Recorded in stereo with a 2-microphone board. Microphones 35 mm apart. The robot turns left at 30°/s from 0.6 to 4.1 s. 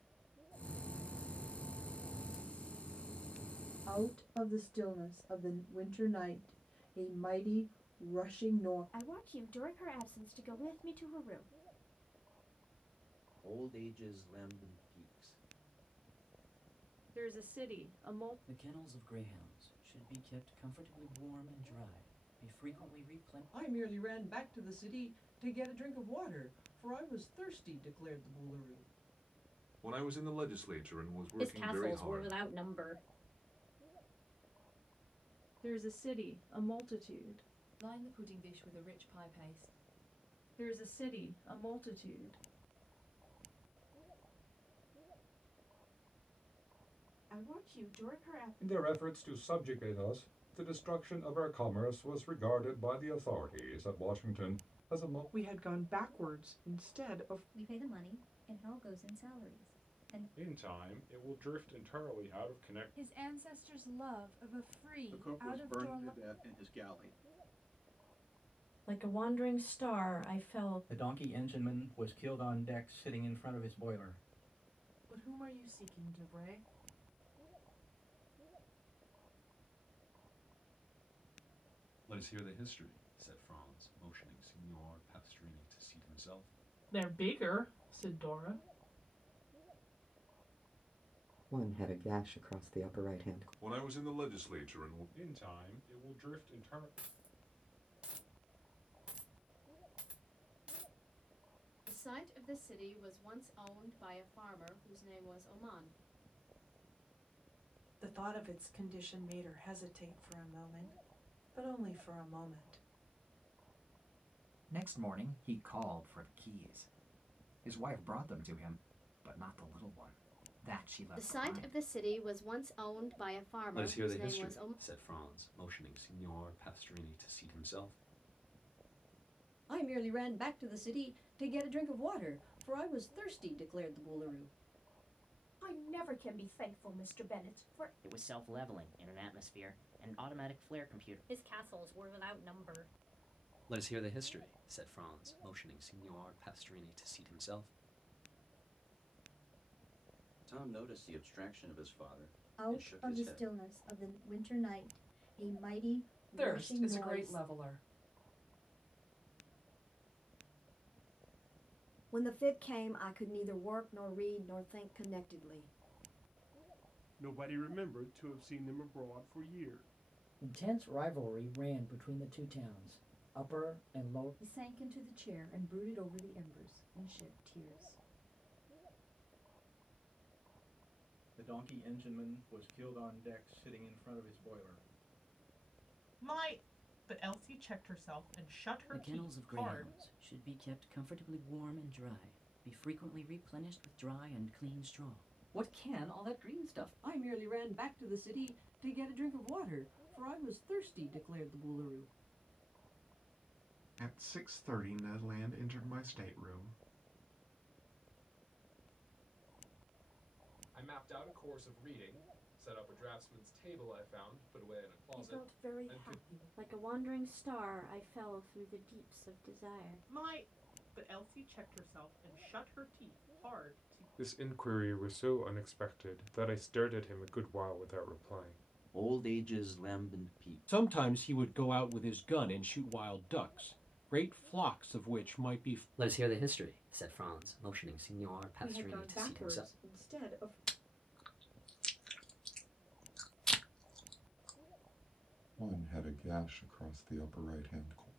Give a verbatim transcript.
Out of the stillness of the winter night, a mighty, rushing north. I want you, during her absence, to go with me to her room. Old age's lambent peaks. There's a city, a mul- The kennels of greyhounds should be kept comfortably warm and dry. Be frequently replenished. I merely ran back to the city to get a drink of water, for I was thirsty, declared the Boolooroo. When I was in the legislature and was working very hard. His castles were without number. There's a city, a multitude. Line the pudding dish with a rich pie paste. There's a city, a multitude. I want you, during her absence. In their efforts to subjugate us, the destruction of our commerce was regarded by the authorities at Washington as a mo- We had gone backwards instead of- We pay the money, and it all goes in salaries. And in time, it will drift entirely out of connect. His ancestors' love of a free, the cook was burned to death in his galley. Like a wandering star, I fell. The donkey engineman was killed on deck sitting in front of his boiler. But whom are you seeking, Debray? Let us hear the history, said Franz, motioning Signor Pastrini to seat himself. They're bigger, said Dora. One had a gash across the upper right-hand corner. When I was in the legislature and... In time, it will drift entirely... The site of the city was once owned by a farmer whose name was Oman. The thought of its condition made her hesitate for a moment, but only for a moment. Next morning, he called for the keys. His wife brought them to him, but not the little one. That she left The site behind. Of the city was once owned by a farmer whose name history, was Om- said Franz, motioning Signor Pastrini to seat himself. I merely ran back to the city to get a drink of water, for I was thirsty, declared the Boolooroo. I never can be thankful, Mister Bennett, for... It was self-leveling in an atmosphere, and an automatic flare computer. His castles were without number. Let us hear the history, said Franz, motioning Signor Pastrini to seat himself. Tom noticed the abstraction of his father. Out of the head. Stillness of the winter night, a mighty thirst is noise. A great leveler. When the fit came, I could neither work nor read nor think connectedly. Nobody remembered to have seen them abroad for years. Intense rivalry ran between the two towns, upper and lower. He sank into the chair and brooded over the embers and shed tears. The donkey engineman was killed on deck sitting in front of his boiler. My... But Elsie checked herself and shut her teeth hard. The kennels of greyhounds should be kept comfortably warm and dry. Be frequently replenished with dry and clean straw. What can all that green stuff? I merely ran back to the city to get a drink of water, for I was thirsty, declared the Boolooroo. At six thirty, Ned Land entered my stateroom. I mapped out a course of reading, set up a draftsman's table I found, put away in a closet. I felt very happy. Could... Like a wandering star, I fell through the deeps of desire. My... But Elsie checked herself and shut her teeth hard to... This inquiry was so unexpected that I stared at him a good while without replying. Old age's lambent peak. Sometimes he would go out with his gun and shoot wild ducks, great flocks of which might be... Let us hear the history, said Franz, motioning Signor Pastrini to seat himself. Instead of... One had a gash across the upper right-hand corner.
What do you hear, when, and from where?
3.9 s a woman speaking: 25° left (ahead or behind), 0.8 m; by 8.8 s 15° left (ahead or behind), 0.8 m
8.9 s a woman speaking: 50° left (ahead or behind), 0.6 m
13.4 s a man speaking: 15° right (ahead or behind), 1.3 m
17.1 s a woman speaking: 50° right (ahead or behind), 0.6 m
18.5 s a man speaking: 10° right (ahead or behind), 1.6 m
23.5 s a woman speaking: 15° left (ahead or behind), 1.3 m
29.8 s a man speaking: 40° right (ahead or behind), 0.9 m
31.4 s a woman speaking: 15° right (ahead or behind), 1.2 m
35.6 s a woman speaking: 5° left (ahead or behind), 0.6 m
37.8 s a woman speaking: 60° right (ahead or behind), 1.5 m
40.6 s a woman speaking: 60° left (ahead or behind), 1.0 m
47.3 s a woman speaking: 5° left (ahead or behind), 1.6 m
48.6 s a man speaking: 30° left (ahead or behind), 0.8 m
55.3 s a woman speaking: 35° right (ahead or behind), 0.8 m
57.5 s a woman speaking: 10° right (ahead or behind), 0.9 m
60.4 s a man speaking: 55° right (ahead or behind), 0.9 m
63.0 s a woman speaking: 45° right (ahead or behind), 0.6 m
65.1 s a man speaking: 10° right (ahead or behind), 1.1 m
68.9 s a woman speaking: 50° left (ahead or behind), 1.0 m
70.9 s a man speaking: 85° left, 1.2 m
75.1 s a woman speaking: 50° right (ahead or behind), 0.9 m
82.1 s a man speaking: 55° left (ahead or behind), 0.9 m
86.9 s a woman speaking: 45° left (ahead or behind), 1.0 m
91.5 s a man speaking: centre (ahead or behind), 0.5 m
93.6 s a man speaking: 25° right (ahead or behind), 1.3 m
95.1 s a man speaking: centre (ahead or behind), 1.5 m
97.0 s a dropped coin: 30° right (ahead or behind), 1.2 m
101.9 s a woman speaking: 10° right (ahead or behind), 1.6 m
108.0 s a woman speaking: 30° right (ahead or behind), 1.4 m
114.7 s a man speaking: 65° right (ahead or behind), 1.1 m
121.2 s a woman speaking: 20° left (ahead or behind), 0.6 m
123.7 s a man speaking: 65° left (ahead or behind), 0.7 m
129.7 s a woman speaking: 10° right (ahead or behind), 0.9 m
135.6 s a woman speaking: 65° left (ahead or behind), 1.0 m
138.0 s a man speaking: 30° right (ahead or behind), 0.6 m
141.3 s a woman speaking: 75° right (ahead or behind), 0.6 m
143.7 s a man speaking: 5° right (ahead or behind), 0.5 m
150.5 s a man speaking: 5° right (ahead or behind), 1.3 m
152.6 s a woman speaking: 15° left (ahead or behind), 1.3 m
156.4 s a woman speaking: 5° right (ahead or behind), 1.6 m
162.1 s a woman speaking: 40° left (ahead or behind), 0.7 m
167.2 s a man speaking: 10° right (ahead or behind), 0.5 m
170.4 s a man speaking: 10° left (ahead or behind), 0.6 m
174.4 s a woman speaking: 30° right (ahead or behind), 0.8 m
181.4 s a man speaking: 50° right (ahead or behind), 1.0 m
186.2 s a woman speaking: 10° left (ahead or behind), 1.0 m
188.9 s a man speaking: 15° right (ahead or behind), 0.6 m
195.5 s a man speaking: 15° right (ahead or behind), 1.0 m
197.0 s a woman speaking: 70° right (ahead or behind), 0.8 m
204.0 s a man speaking: 55° right (ahead or behind), 1.4 m
210.7 s a man speaking: 25° right (ahead or behind), 1.4 m
215.2 s a woman speaking: 65° left (ahead or behind), 1.0 m
216.6 s a woman speaking: 65° right (ahead or behind), 0.5 m
220.1 s a woman speaking: 60° right (ahead or behind), 1.4 m
224.2 s a man speaking: 10° left (ahead or behind), 0.6 m
228.9 s a man speaking: 30° left (ahead or behind), 0.6 m
230.7 s a man speaking: 50° left (ahead or behind), 0.6 m
236.0 s a man speaking: 55° right (ahead or behind), 0.6 m
238.6 s a woman speaking: 15° right (ahead or behind), 1.4 m
240.7 s chewing: 15° left (ahead or behind), 0.5 m
245.6 s a man speaking: 5° right (ahead or behind), 1.7 m